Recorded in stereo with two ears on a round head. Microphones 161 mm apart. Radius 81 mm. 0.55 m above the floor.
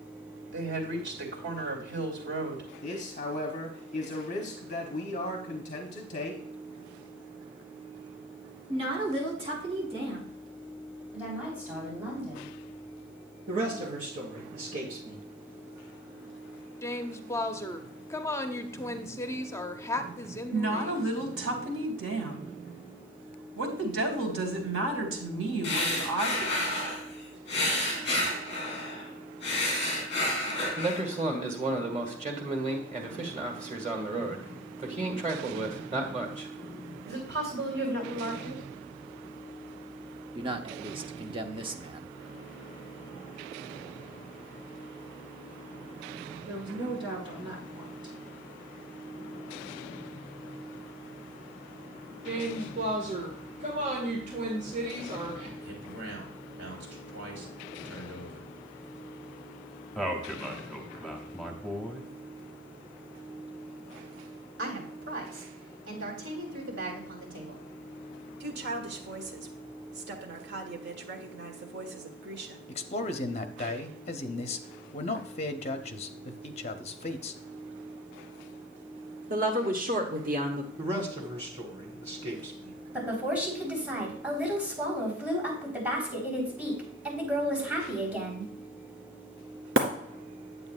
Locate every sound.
0.5 s a woman speaking: 60° right (ahead or behind), 2.5 m
2.8 s a man speaking: 40° left (ahead or behind), 1.1 m
8.7 s a woman speaking: 30° right (ahead or behind), 5 m
11.1 s a woman speaking: 10° right (ahead or behind), 4 m
13.5 s a man speaking: 40° right (ahead or behind), 6 m
16.8 s a woman speaking: 15° left (ahead or behind), 0.6 m
20.5 s a woman speaking: 80° right, 3 m
25.6 s breathing: 35° left (ahead or behind), 3.5 m
30.8 s a man speaking: 35° right (ahead or behind), 1.5 m
37.0 s a woman speaking: 70° right (ahead or behind), 3 m
40.4 s a man speaking: 25° right (ahead or behind), 0.9 m
46.5 s a woman speaking: 25° right (ahead or behind), 5 m
52.2 s a woman speaking: 40° right (ahead or behind), 1.9 m
55.6 s a man speaking: 70° right (ahead or behind), 3.5 m
60.0 s a man speaking: centre (ahead or behind), 1.2 m
64.6 s a woman speaking: 70° right (ahead or behind), 3.5 m
68.4 s a woman speaking: 60° right (ahead or behind), 1.6 m
72.7 s a man speaking: 35° left (ahead or behind), 0.7 m
79.3 s a woman speaking: 45° right (ahead or behind), 1.3 m
80.8 s a man speaking: 20° right (ahead or behind), 1.5 m
82.9 s a woman speaking: 10° right (ahead or behind), 3.5 m
89.8 s breaking glass: 80° right, 1.9 m